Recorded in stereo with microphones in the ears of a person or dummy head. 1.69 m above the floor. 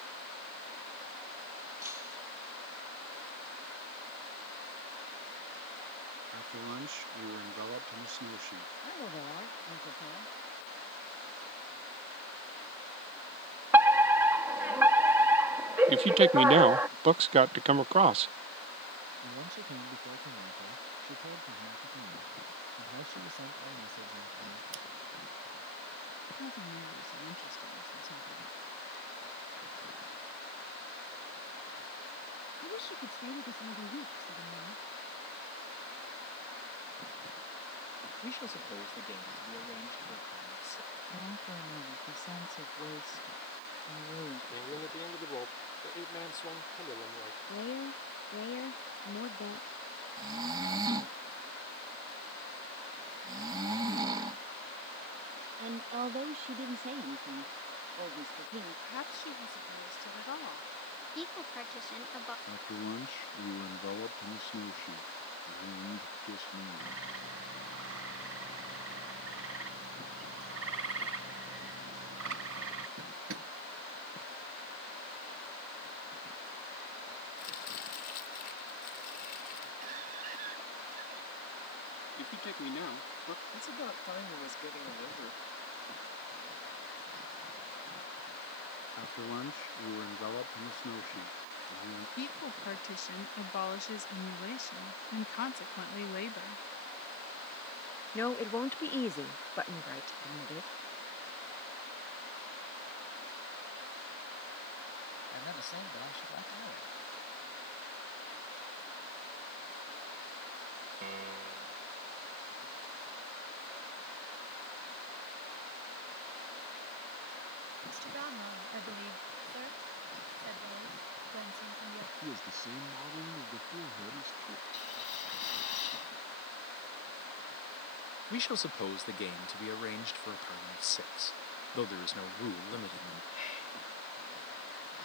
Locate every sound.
1.8 s breaking glass: 15° right (ahead or behind)
6.3 s a man speaking: 70° right (ahead or behind)
8.8 s a man speaking: 35° left (ahead or behind)
13.7 s a fire alarm: 10° right (ahead or behind)
15.9 s a man speaking: 35° right (ahead or behind)
19.2 s a man speaking: 75° right (ahead or behind)
24.7 s scissors: 60° right (ahead or behind)
26.4 s a woman speaking: 80° left
32.6 s a woman speaking: 55° left (ahead or behind)
38.2 s a man speaking: 15° left (ahead or behind)
41.1 s a woman speaking: 20° left (ahead or behind)
44.5 s a man speaking: 20° left (ahead or behind)
47.5 s a woman speaking: 65° left (ahead or behind)
50.2 s snoring: 20° right (ahead or behind)
55.6 s a woman speaking: 40° right (ahead or behind)
58.8 s a woman speaking: 70° left (ahead or behind)
61.1 s a woman speaking: centre (ahead or behind)
62.5 s a man speaking: 60° left (ahead or behind)
66.8 s a bird: 75° right (ahead or behind)
73.0 s a drawer: 75° right (ahead or behind)
77.4 s chopping: 50° left (ahead or behind)
79.8 s a cough: 45° right (ahead or behind)
82.2 s a man speaking: 75° left (ahead or behind)
83.5 s a woman speaking: 55° left (ahead or behind)
89.0 s a man speaking: 70° left (ahead or behind)
92.2 s a woman speaking: 55° left (ahead or behind)
98.1 s a woman speaking: 10° left (ahead or behind)
105.3 s a man speaking: 70° left (ahead or behind)
111.0 s a piano: 50° right (ahead or behind)
117.9 s a woman speaking: 60° right (ahead or behind)
122.2 s a man speaking: 15° right (ahead or behind)
124.7 s a whoosh: 40° left (ahead or behind)
128.3 s a man speaking: 65° left (ahead or behind)
133.3 s whispering: 40° left (ahead or behind)